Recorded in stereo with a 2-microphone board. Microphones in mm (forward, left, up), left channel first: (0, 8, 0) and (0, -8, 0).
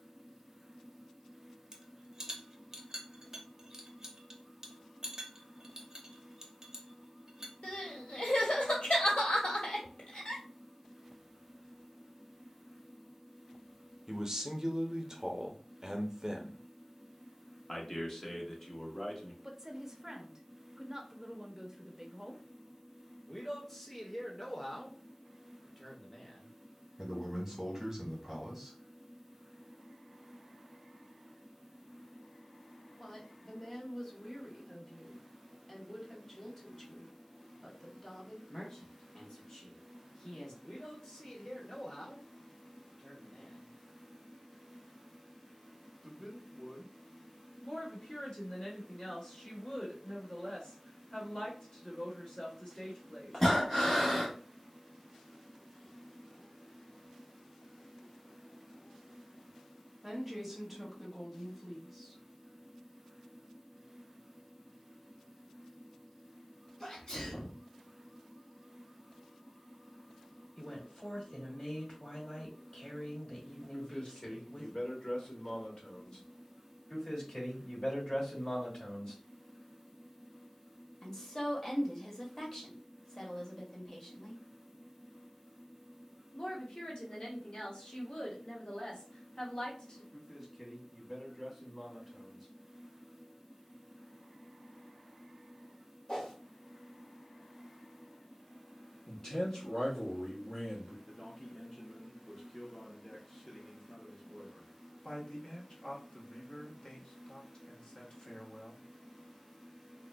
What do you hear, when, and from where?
1.7 s a rattle: 30° right (ahead or behind), 0.6 m
7.6 s crying: 70° left (ahead or behind), 1.2 m
14.1 s a man speaking: 30° right (ahead or behind), 0.6 m
17.7 s a man speaking: 25° left (ahead or behind), 0.8 m
19.4 s a woman speaking: 20° right (ahead or behind), 0.5 m
23.3 s a man speaking: 5° left (ahead or behind), 0.7 m
27.0 s a man speaking: 20° right (ahead or behind), 0.9 m
33.0 s a woman speaking: 25° left (ahead or behind), 1.1 m
38.5 s a man speaking: 25° left (ahead or behind), 1.0 m
40.6 s a man speaking: 40° left (ahead or behind), 0.6 m
46.0 s a man speaking: 5° right (ahead or behind), 0.8 m
47.6 s a woman speaking: 45° left (ahead or behind), 1.4 m
53.3 s breathing: 20° left (ahead or behind), 1.1 m
60.0 s a woman speaking: 10° right (ahead or behind), 1.1 m
66.8 s a sneeze: 30° left (ahead or behind), 1.1 m
70.6 s a woman speaking: 55° left (ahead or behind), 1.6 m
73.7 s a man speaking: 55° left (ahead or behind), 1.1 m
76.9 s a man speaking: 50° left (ahead or behind), 1.7 m
81.0 s a woman speaking: 30° left (ahead or behind), 1.0 m
86.3 s a woman speaking: 55° left (ahead or behind), 1.0 m
90.1 s a man speaking: 5° left (ahead or behind), 1.3 m
96.1 s a whoosh: 35° left (ahead or behind), 0.9 m
99.1 s a man speaking: 35° left (ahead or behind), 0.8 m
101.1 s a man speaking: 15° left (ahead or behind), 0.7 m
105.0 s a man speaking: 45° left (ahead or behind), 0.9 m